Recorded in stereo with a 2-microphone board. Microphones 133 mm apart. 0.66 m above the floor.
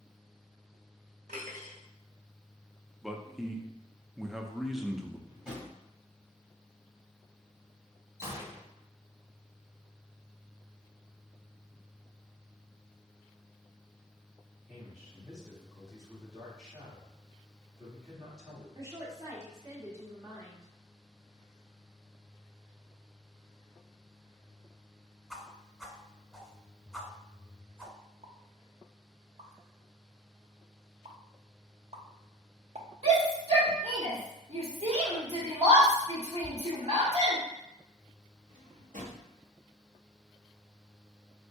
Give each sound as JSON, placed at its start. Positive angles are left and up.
{"t": 1.3, "sound": "cutlery clinking", "side_deg": -80, "distance_m": 1.4}
{"t": 3.0, "sound": "a man speaking", "side_deg": 0, "distance_m": 0.5}
{"t": 5.3, "sound": "a drawer", "side_deg": -5, "distance_m": 1.9}
{"t": 8.2, "sound": "a gunshot", "side_deg": -25, "distance_m": 0.9}
{"t": 14.7, "sound": "a man speaking", "side_deg": -5, "distance_m": 1.8}
{"t": 18.8, "sound": "a woman speaking", "side_deg": -25, "distance_m": 1.2}
{"t": 25.3, "sound": "a whoosh", "side_deg": 0, "distance_m": 1.1}
{"t": 28.2, "sound": "a pop", "side_deg": -55, "distance_m": 0.5}
{"t": 33.0, "sound": "a shout", "side_deg": -50, "distance_m": 1.7}
{"t": 38.5, "sound": "a drawer", "side_deg": -80, "distance_m": 1.2}